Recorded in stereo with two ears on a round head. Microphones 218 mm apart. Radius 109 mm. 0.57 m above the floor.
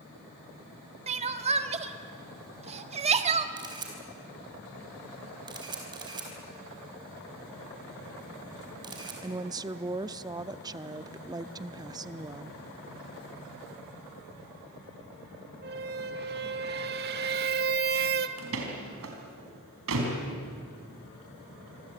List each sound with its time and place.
1.1 s crying: 30° right (ahead or behind), 1.3 m
3.6 s a camera shutter: 20° right (ahead or behind), 4 m
9.2 s a woman speaking: 15° right (ahead or behind), 0.7 m
15.6 s a squeak: 45° right (ahead or behind), 1.3 m
18.4 s a door slam: 65° right (ahead or behind), 4 m